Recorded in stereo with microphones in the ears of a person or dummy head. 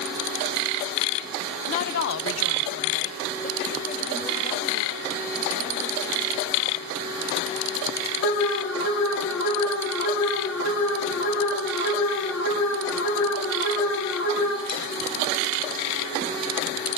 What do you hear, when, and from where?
1.7 s a woman speaking: 40° left (ahead or behind), 0.7 m; by 8.1 s 20° left (ahead or behind), 4.5 m
8.2 s an alarm: 80° left, 2 m
14.7 s a dropped coin: 50° left (ahead or behind), 2 m